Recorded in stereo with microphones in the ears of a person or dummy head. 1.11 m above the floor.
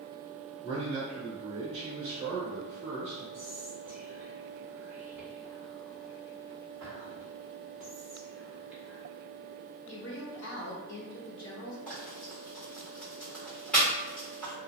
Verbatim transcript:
Running up to the bridge, he was startled at first. He reeled out into the general's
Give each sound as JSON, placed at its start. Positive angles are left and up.
{"t": 0.6, "sound": "a man speaking", "side_deg": -30, "distance_m": 1.0}
{"t": 3.3, "sound": "whispering", "side_deg": -5, "distance_m": 1.9}
{"t": 9.9, "sound": "a woman speaking", "side_deg": 70, "distance_m": 1.1}
{"t": 11.9, "sound": "frying", "side_deg": 10, "distance_m": 1.6}